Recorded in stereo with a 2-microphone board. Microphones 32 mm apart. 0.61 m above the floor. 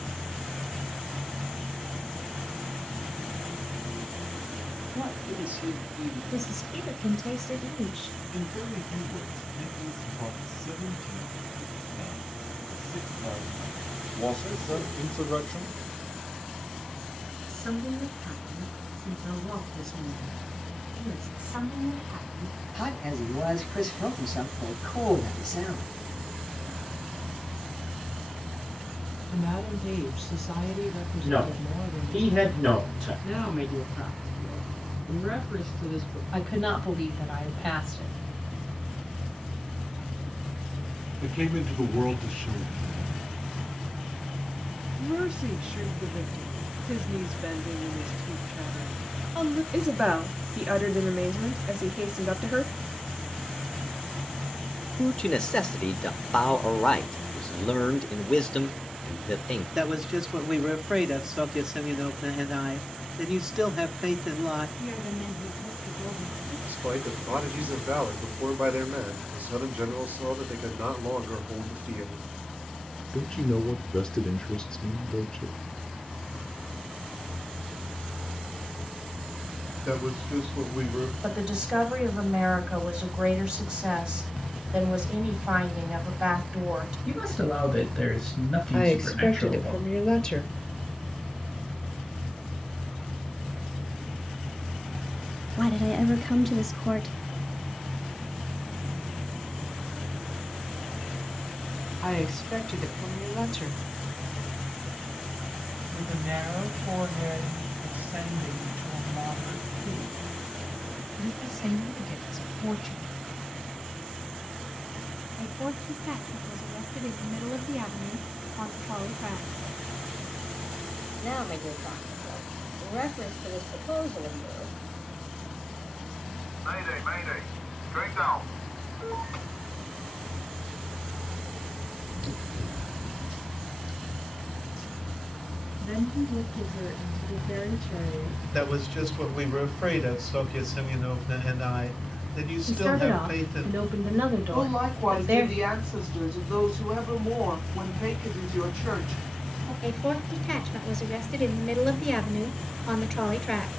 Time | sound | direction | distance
4.9 | a woman speaking | 40° right (ahead or behind) | 3.5 m
6.3 | a woman speaking | 10° left (ahead or behind) | 2.5 m
8.3 | a man speaking | 10° left (ahead or behind) | 4.5 m
14.2 | a man speaking | 15° left (ahead or behind) | 1.1 m
17.5 | a woman speaking | 10° left (ahead or behind) | 3.5 m
21.4 | a woman speaking | 35° right (ahead or behind) | 4 m
22.7 | a man speaking | 10° right (ahead or behind) | 5 m
29.3 | a woman speaking | 5° left (ahead or behind) | 7.5 m
31.2 | a man speaking | 10° right (ahead or behind) | 5.5 m
33.2 | a woman speaking | centre (ahead or behind) | 6 m
36.3 | a woman speaking | 5° right (ahead or behind) | 4.5 m
41.2 | a man speaking | 20° right (ahead or behind) | 5.5 m
45.0 | a woman speaking | 20° right (ahead or behind) | 1.0 m
49.7 | a woman speaking | 20° right (ahead or behind) | 1.1 m
55.0 | a man speaking | 20° left (ahead or behind) | 0.7 m
59.8 | a man speaking | 10° right (ahead or behind) | 0.9 m
64.8 | a woman speaking | 5° right (ahead or behind) | 7.5 m
66.7 | a man speaking | 55° right (ahead or behind) | 2 m
73.1 | a man speaking | 15° left (ahead or behind) | 1.6 m
79.8 | a man speaking | 25° right (ahead or behind) | 1.9 m
81.2 | a woman speaking | 25° right (ahead or behind) | 3 m
87.1 | a man speaking | 10° left (ahead or behind) | 3 m
88.7 | a woman speaking | 20° left (ahead or behind) | 2.5 m
95.6 | a woman speaking | 5° left (ahead or behind) | 0.7 m
102.0 | a woman speaking | 5° left (ahead or behind) | 1.7 m
105.9 | a woman speaking | 60° right (ahead or behind) | 3 m
111.2 | a woman speaking | 5° right (ahead or behind) | 3 m
115.4 | a woman speaking | 20° right (ahead or behind) | 0.9 m
121.2 | a woman speaking | 20° left (ahead or behind) | 1.0 m
126.7 | a man speaking | centre (ahead or behind) | 4.5 m
132.0 | chewing | 20° right (ahead or behind) | 3.5 m
135.8 | a woman speaking | 5° left (ahead or behind) | 4 m
138.5 | a man speaking | 10° right (ahead or behind) | 2.5 m
142.7 | a woman speaking | 70° right (ahead or behind) | 2.5 m
144.5 | a woman speaking | 25° right (ahead or behind) | 4.5 m
149.8 | a woman speaking | 10° left (ahead or behind) | 2 m